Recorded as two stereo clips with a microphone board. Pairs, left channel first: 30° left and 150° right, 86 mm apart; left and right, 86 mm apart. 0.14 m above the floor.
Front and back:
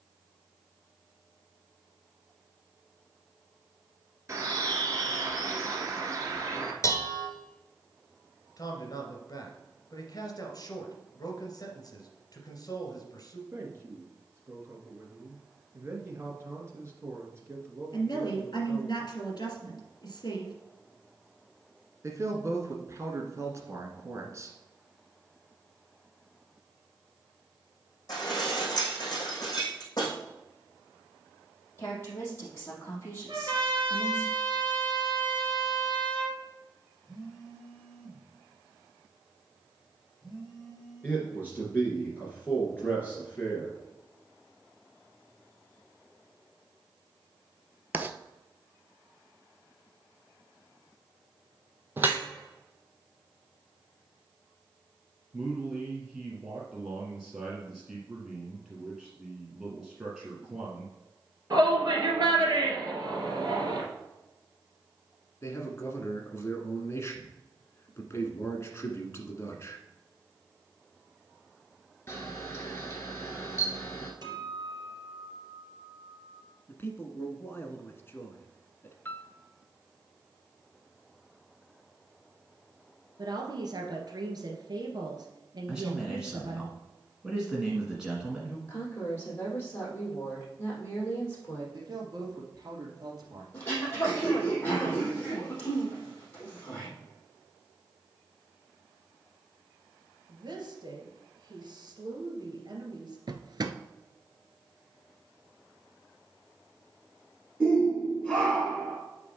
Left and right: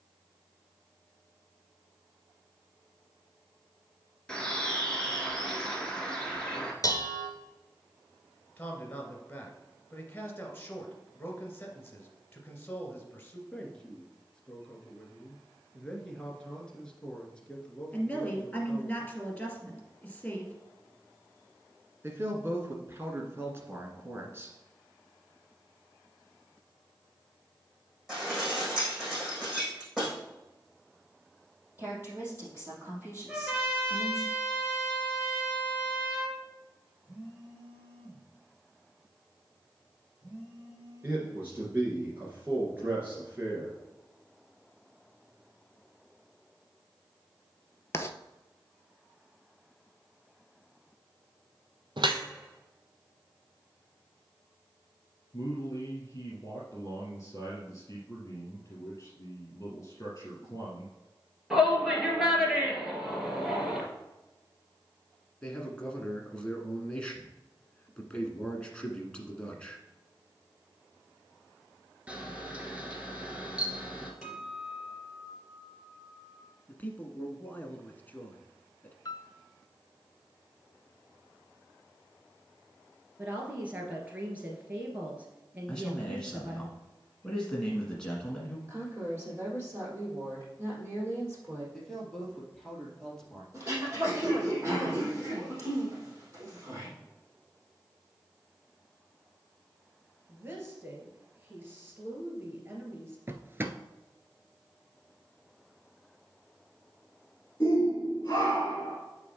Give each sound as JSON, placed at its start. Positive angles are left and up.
{"t": 4.3, "sound": "a bird", "azimuth_deg": 165, "distance_m": 1.9}
{"t": 6.8, "sound": "dishes clattering", "azimuth_deg": 65, "distance_m": 1.4}
{"t": 8.6, "sound": "a man speaking", "azimuth_deg": 25, "distance_m": 2.0}
{"t": 13.5, "sound": "a man speaking", "azimuth_deg": 165, "distance_m": 1.9}
{"t": 17.9, "sound": "a woman speaking", "azimuth_deg": 20, "distance_m": 2.5}
{"t": 22.0, "sound": "a man speaking", "azimuth_deg": -130, "distance_m": 1.8}
{"t": 28.1, "sound": "dishes clattering", "azimuth_deg": -10, "distance_m": 4.5}
{"t": 31.8, "sound": "a woman speaking", "azimuth_deg": -30, "distance_m": 3.5}
{"t": 33.3, "sound": "a trumpet", "azimuth_deg": -170, "distance_m": 3.0}
{"t": 37.0, "sound": "a phone buzzing", "azimuth_deg": -20, "distance_m": 4.5}
{"t": 41.0, "sound": "a man speaking", "azimuth_deg": -30, "distance_m": 2.5}
{"t": 47.9, "sound": "writing", "azimuth_deg": 145, "distance_m": 0.6}
{"t": 52.0, "sound": "dripping", "azimuth_deg": -85, "distance_m": 1.2}
{"t": 55.3, "sound": "a man speaking", "azimuth_deg": 135, "distance_m": 2.5}
{"t": 61.5, "sound": "a shout", "azimuth_deg": -175, "distance_m": 2.5}
{"t": 65.4, "sound": "a man speaking", "azimuth_deg": 25, "distance_m": 1.6}
{"t": 72.1, "sound": "a camera shutter", "azimuth_deg": -20, "distance_m": 1.5}
{"t": 74.2, "sound": "a guitar", "azimuth_deg": -170, "distance_m": 3.5}
{"t": 76.7, "sound": "a man speaking", "azimuth_deg": 50, "distance_m": 1.2}
{"t": 79.0, "sound": "a piano", "azimuth_deg": 90, "distance_m": 0.6}
{"t": 83.2, "sound": "a woman speaking", "azimuth_deg": -160, "distance_m": 1.8}
{"t": 85.7, "sound": "a man speaking", "azimuth_deg": 150, "distance_m": 1.6}
{"t": 88.7, "sound": "a woman speaking", "azimuth_deg": -30, "distance_m": 4.0}
{"t": 91.7, "sound": "a man speaking", "azimuth_deg": 170, "distance_m": 3.0}
{"t": 93.5, "sound": "throat clearing", "azimuth_deg": -35, "distance_m": 4.0}
{"t": 100.3, "sound": "a woman speaking", "azimuth_deg": -150, "distance_m": 2.5}
{"t": 103.3, "sound": "a drawer", "azimuth_deg": -150, "distance_m": 0.7}
{"t": 107.6, "sound": "a shout", "azimuth_deg": 135, "distance_m": 2.0}